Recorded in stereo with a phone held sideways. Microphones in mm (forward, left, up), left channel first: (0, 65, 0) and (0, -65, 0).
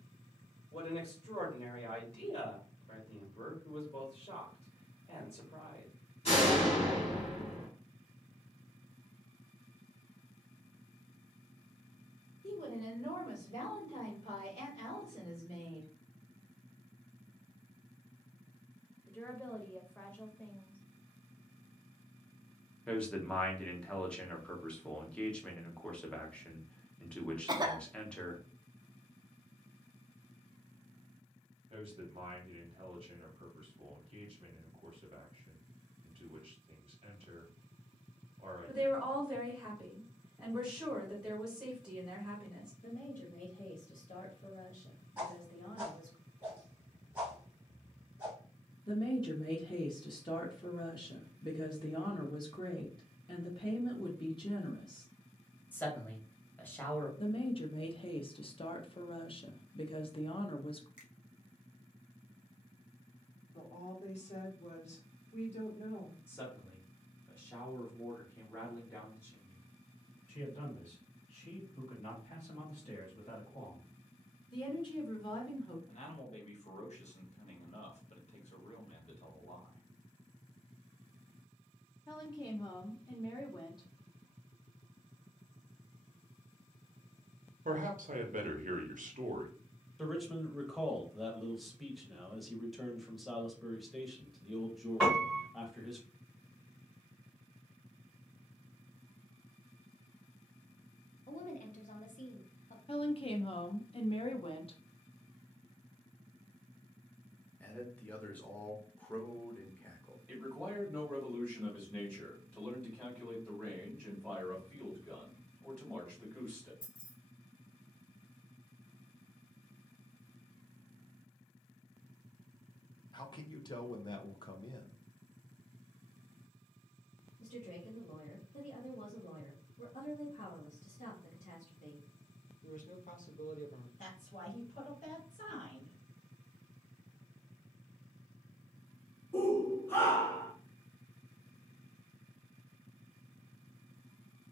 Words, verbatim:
"What an extraordinary idea!" cried the emperor, who was both shocked and surprised. "See what an enormous Valentine pie Aunt Allison has made." The durability of fragile things. Shows that mind and intelligent or purposeful engagement in a course of action into which things enter. Shows that mind and intelligent or purposeful engagement in a course of action into which things enter are. But they were all very happy, and were sure that there was safety in their happiness. The major made haste to start for Russia, because the army was. The major made haste to start for Russia because the honor was great and the payment would be generous. Suddenly, a shower of... The major made haste to start for Russia because the honor was... But all they said was, "We don't know." Suddenly, a shower of mortar came rattling down the chimney. She had done this, she who could not pass him on the stairs without a qualm. The energy of reviving hope. An animal may be ferocious and cunning enough, but it takes a real man to tell a lie. Helen came home, and Mary went. Perhaps I had better hear your story. Sir Richmond recalled that little speech now as he returned from Salisbury Station to the Old George after his... A woman enters on the scene. Helen came home, and Mary went. At it, the others all crowed and cackled. It required no revolution of his nature to learn to calculate the range and fire a field gun, or to march the goose step. How can you tell when that will come in? Mister Draken, the lawyer, for the other was a lawyer, were utterly powerless to stop the catastrophe. There was no possibility of... That's why he put up that sign. Ooh, ha!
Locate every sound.
0.7 s a man speaking: 55° left (ahead or behind), 1.5 m
6.2 s a door slam: 50° left (ahead or behind), 1.7 m
12.4 s a woman speaking: 60° left (ahead or behind), 1.5 m
19.1 s a woman speaking: 15° left (ahead or behind), 0.7 m
22.9 s a man speaking: 10° left (ahead or behind), 0.7 m
27.5 s a cough: 30° right (ahead or behind), 0.5 m
31.7 s a man speaking: 55° right (ahead or behind), 0.8 m
38.7 s a woman speaking: 5° right (ahead or behind), 1.0 m
42.8 s a woman speaking: 75° left (ahead or behind), 1.3 m
45.2 s a whoosh: 15° right (ahead or behind), 1.1 m
48.9 s a woman speaking: 35° left (ahead or behind), 0.7 m
55.7 s a man speaking: 15° left (ahead or behind), 0.9 m
57.2 s a woman speaking: 45° left (ahead or behind), 0.5 m
61.0 s a finger snap: 85° left, 0.7 m
63.5 s a woman speaking: 55° left (ahead or behind), 1.4 m
66.3 s a man speaking: 15° left (ahead or behind), 1.0 m
70.3 s a man speaking: 75° left (ahead or behind), 1.3 m
74.5 s a woman speaking: 35° left (ahead or behind), 0.8 m
75.9 s a man speaking: 60° left (ahead or behind), 0.9 m
82.1 s a woman speaking: 35° left (ahead or behind), 0.6 m
87.7 s a man speaking: 90° right, 0.6 m
90.0 s a man speaking: centre (ahead or behind), 0.7 m
95.0 s a piano: centre (ahead or behind), 1.7 m
101.3 s a woman speaking: 75° left (ahead or behind), 0.8 m
102.9 s a woman speaking: 45° left (ahead or behind), 0.5 m
107.6 s a man speaking: 10° left (ahead or behind), 0.7 m
110.3 s a man speaking: 5° left (ahead or behind), 1.4 m
116.8 s keys jangling: 40° left (ahead or behind), 1.1 m
123.1 s a man speaking: 35° left (ahead or behind), 0.6 m
127.4 s a woman speaking: 70° left (ahead or behind), 0.8 m
132.6 s a man speaking: 80° left, 0.6 m
134.0 s a woman speaking: 75° left (ahead or behind), 1.3 m
139.3 s a shout: 20° left (ahead or behind), 0.8 m